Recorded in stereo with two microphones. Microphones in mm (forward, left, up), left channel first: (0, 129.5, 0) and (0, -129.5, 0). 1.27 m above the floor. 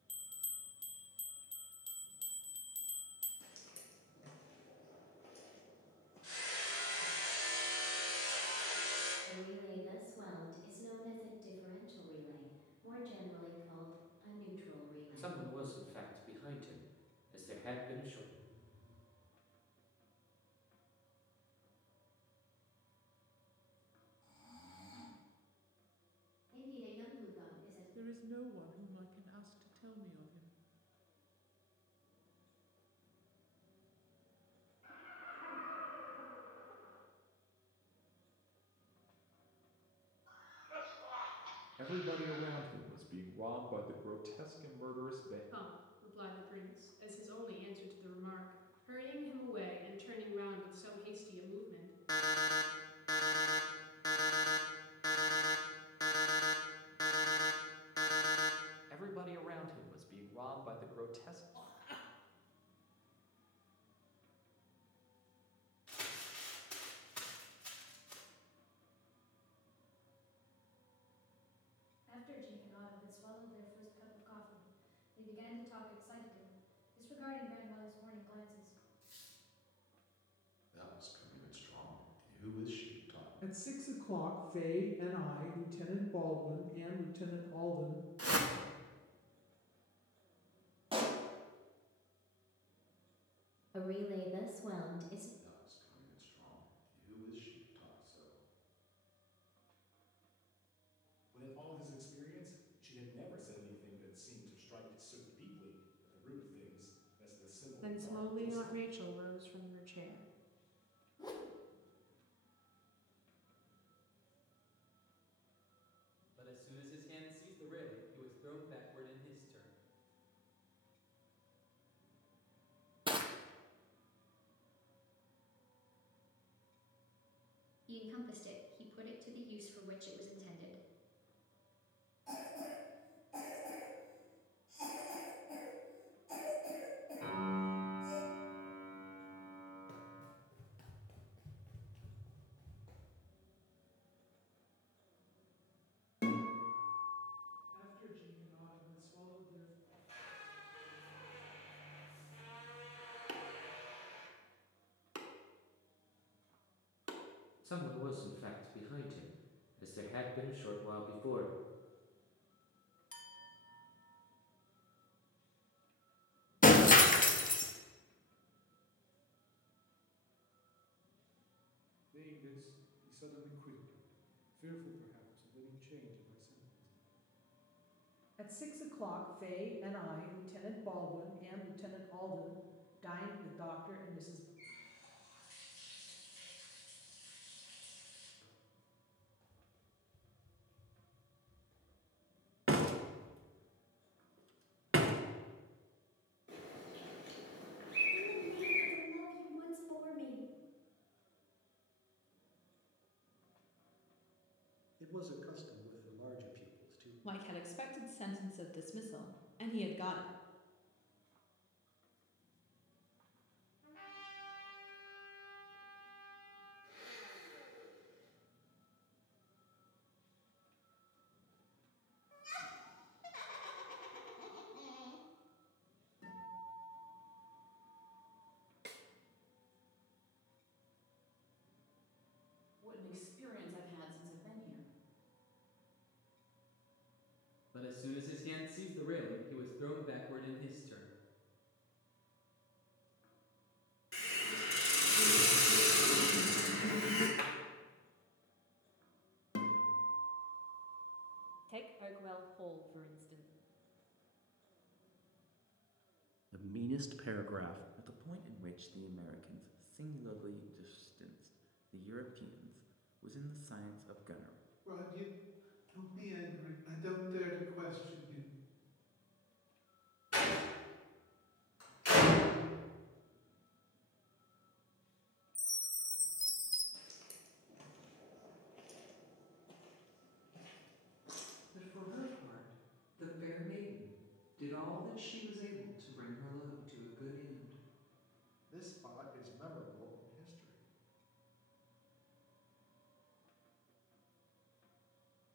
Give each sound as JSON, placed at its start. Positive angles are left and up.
{"t": 0.1, "sound": "a bell", "side_deg": 0, "distance_m": 1.0}
{"t": 3.4, "sound": "footsteps", "side_deg": 55, "distance_m": 2.0}
{"t": 6.2, "sound": "hammering", "side_deg": 60, "distance_m": 2.5}
{"t": 9.3, "sound": "a woman speaking", "side_deg": 45, "distance_m": 3.5}
{"t": 15.2, "sound": "a man speaking", "side_deg": 5, "distance_m": 2.0}
{"t": 18.3, "sound": "a phone buzzing", "side_deg": 85, "distance_m": 3.0}
{"t": 24.2, "sound": "snoring", "side_deg": 15, "distance_m": 1.4}
{"t": 26.5, "sound": "a woman speaking", "side_deg": -5, "distance_m": 2.5}
{"t": 27.9, "sound": "a woman speaking", "side_deg": -55, "distance_m": 0.6}
{"t": 34.8, "sound": "laughter", "side_deg": 25, "distance_m": 2.5}
{"t": 40.3, "sound": "a cough", "side_deg": -20, "distance_m": 3.5}
{"t": 41.8, "sound": "a man speaking", "side_deg": -35, "distance_m": 0.6}
{"t": 45.5, "sound": "a woman speaking", "side_deg": -65, "distance_m": 1.6}
{"t": 52.1, "sound": "an alarm clock", "side_deg": 15, "distance_m": 0.8}
{"t": 58.9, "sound": "a man speaking", "side_deg": 0, "distance_m": 1.1}
{"t": 61.5, "sound": "a man speaking", "side_deg": 35, "distance_m": 0.6}
{"t": 65.9, "sound": "crumpling", "side_deg": 5, "distance_m": 1.6}
{"t": 72.1, "sound": "a woman speaking", "side_deg": 10, "distance_m": 3.0}
{"t": 79.0, "sound": "a squeak", "side_deg": 80, "distance_m": 1.8}
{"t": 80.7, "sound": "a man speaking", "side_deg": 70, "distance_m": 2.0}
{"t": 83.4, "sound": "a woman speaking", "side_deg": 35, "distance_m": 1.0}
{"t": 88.2, "sound": "a whoosh", "side_deg": -65, "distance_m": 0.8}
{"t": 90.9, "sound": "a pop", "side_deg": -20, "distance_m": 0.9}
{"t": 93.7, "sound": "a woman speaking", "side_deg": -10, "distance_m": 1.4}
{"t": 95.4, "sound": "a man speaking", "side_deg": -40, "distance_m": 2.0}
{"t": 101.3, "sound": "a man speaking", "side_deg": 0, "distance_m": 3.5}
{"t": 107.8, "sound": "a woman speaking", "side_deg": -85, "distance_m": 0.7}
{"t": 111.2, "sound": "a whoosh", "side_deg": 15, "distance_m": 0.7}
{"t": 116.4, "sound": "a man speaking", "side_deg": 10, "distance_m": 1.8}
{"t": 123.1, "sound": "crushing", "side_deg": -20, "distance_m": 0.5}
{"t": 127.9, "sound": "a woman speaking", "side_deg": -50, "distance_m": 1.4}
{"t": 132.3, "sound": "a cough", "side_deg": 0, "distance_m": 3.0}
{"t": 137.2, "sound": "a piano", "side_deg": 85, "distance_m": 3.0}
{"t": 139.9, "sound": "running footsteps", "side_deg": 55, "distance_m": 2.0}
{"t": 146.2, "sound": "a guitar", "side_deg": 40, "distance_m": 1.3}
{"t": 147.7, "sound": "a woman speaking", "side_deg": -30, "distance_m": 3.5}
{"t": 149.8, "sound": "a squeak", "side_deg": 25, "distance_m": 1.3}
{"t": 153.3, "sound": "chopping", "side_deg": -65, "distance_m": 0.9}
{"t": 157.6, "sound": "a man speaking", "side_deg": 80, "distance_m": 0.8}
{"t": 163.1, "sound": "a clink", "side_deg": 60, "distance_m": 0.7}
{"t": 166.6, "sound": "breaking glass", "side_deg": 30, "distance_m": 0.7}
{"t": 172.1, "sound": "a man speaking", "side_deg": -40, "distance_m": 1.4}
{"t": 178.4, "sound": "a woman speaking", "side_deg": 5, "distance_m": 1.2}
{"t": 184.6, "sound": "a running tap", "side_deg": 30, "distance_m": 3.5}
{"t": 188.4, "sound": "running footsteps", "side_deg": -25, "distance_m": 3.0}
{"t": 192.7, "sound": "a door slam", "side_deg": -55, "distance_m": 0.6}
{"t": 196.5, "sound": "a bird", "side_deg": -45, "distance_m": 3.0}
{"t": 198.1, "sound": "a woman speaking", "side_deg": 90, "distance_m": 2.5}
{"t": 205.0, "sound": "a man speaking", "side_deg": -65, "distance_m": 1.0}
{"t": 207.2, "sound": "a woman speaking", "side_deg": 25, "distance_m": 0.9}
{"t": 213.8, "sound": "a trumpet", "side_deg": 35, "distance_m": 2.0}
{"t": 216.8, "sound": "a blender", "side_deg": 60, "distance_m": 2.5}
{"t": 222.3, "sound": "laughter", "side_deg": 30, "distance_m": 1.7}
{"t": 226.2, "sound": "a guitar", "side_deg": 90, "distance_m": 2.5}
{"t": 228.8, "sound": "a snare drum", "side_deg": -40, "distance_m": 0.5}
{"t": 232.8, "sound": "a woman speaking", "side_deg": -10, "distance_m": 3.0}
{"t": 237.7, "sound": "a man speaking", "side_deg": 70, "distance_m": 0.8}
{"t": 244.1, "sound": "a hiss", "side_deg": 55, "distance_m": 1.3}
{"t": 247.4, "sound": "a clap", "side_deg": 35, "distance_m": 1.3}
{"t": 249.6, "sound": "a guitar", "side_deg": 65, "distance_m": 0.7}
{"t": 251.7, "sound": "a woman speaking", "side_deg": -25, "distance_m": 0.6}
{"t": 256.5, "sound": "a woman speaking", "side_deg": -60, "distance_m": 0.5}
{"t": 258.0, "sound": "a man speaking", "side_deg": -55, "distance_m": 0.5}
{"t": 264.9, "sound": "a man speaking", "side_deg": -30, "distance_m": 3.0}
{"t": 270.3, "sound": "a door slam", "side_deg": 70, "distance_m": 2.5}
{"t": 275.6, "sound": "a chime", "side_deg": 30, "distance_m": 0.7}
{"t": 276.9, "sound": "footsteps", "side_deg": -45, "distance_m": 1.7}
{"t": 281.7, "sound": "a woman speaking", "side_deg": 75, "distance_m": 2.5}
{"t": 288.7, "sound": "a man speaking", "side_deg": 0, "distance_m": 1.3}